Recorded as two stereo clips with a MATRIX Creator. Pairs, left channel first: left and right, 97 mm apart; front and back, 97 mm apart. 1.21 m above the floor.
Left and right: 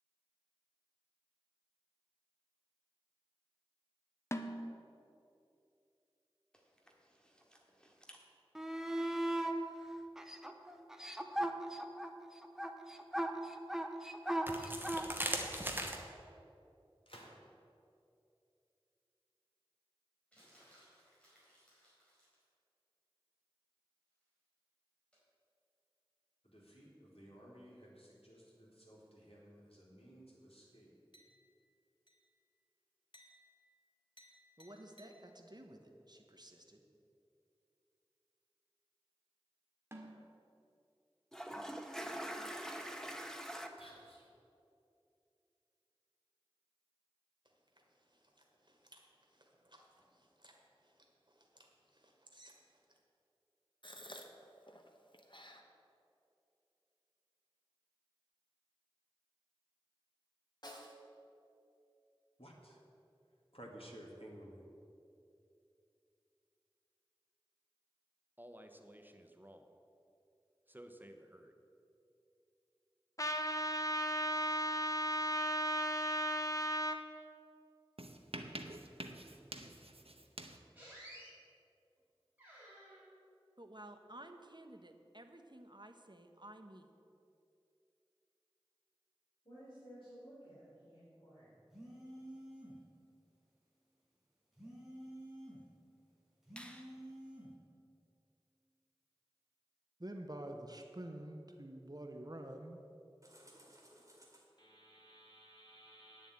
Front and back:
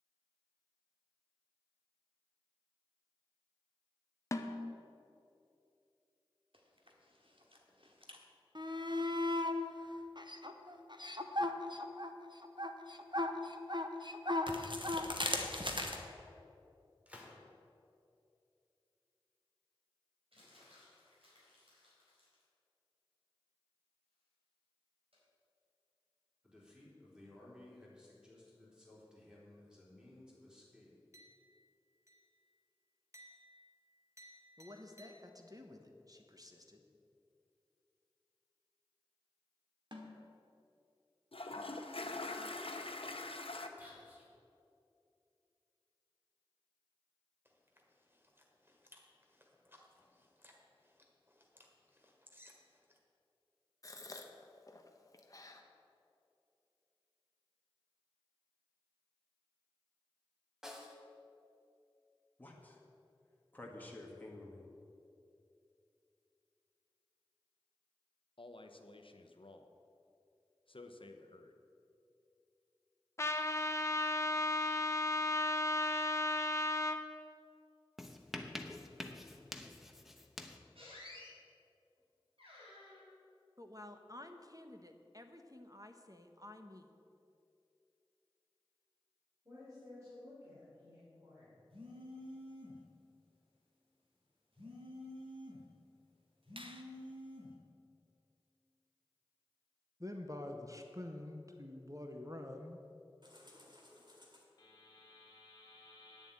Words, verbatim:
The defeat of the army had suggested itself to him as a means of escape. But what has that got to do with it? She persisted. What? Cried the sheriff angrily. All isolation is wrong. So say the herd. But while I'm candidate, everything I say, I mean. What is there to look at? He inquired. Then by the spoon to Bloody Run.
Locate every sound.
4.3 s a snare drum: 40° left, 0.8 m
6.5 s chewing: 170° left, 1.3 m
8.6 s a shout: 175° right, 0.9 m
14.5 s tearing paper: 155° right, 1.1 m
17.1 s a gunshot: 105° left, 1.8 m
20.3 s crumpling: 170° left, 4.5 m
26.4 s a man speaking: 100° left, 3.5 m
31.1 s a clink: 125° left, 1.3 m
34.6 s a man speaking: 130° right, 1.2 m
39.9 s a snare drum: 155° right, 1.6 m
41.3 s a toilet flushing: 5° left, 0.8 m
43.8 s whispering: 105° left, 3.5 m
47.5 s chewing: 115° right, 1.4 m
53.8 s a gasp: 55° left, 1.0 m
60.6 s a snare drum: 95° left, 1.4 m
62.4 s a man speaking: 75° left, 1.8 m
68.4 s a man speaking: 20° right, 0.9 m
73.2 s a trumpet: 50° left, 0.7 m
78.0 s writing: 90° right, 0.8 m
80.8 s a squeak: 165° right, 4.5 m
83.6 s a woman speaking: 130° right, 0.8 m
89.5 s a woman speaking: 120° left, 3.5 m
91.7 s a phone buzzing: 175° right, 3.5 m
96.6 s a finger snap: 170° left, 0.8 m
100.0 s a man speaking: 130° right, 0.7 m
103.2 s a bird: 145° right, 1.8 m
104.6 s a buzzer: 50° left, 1.8 m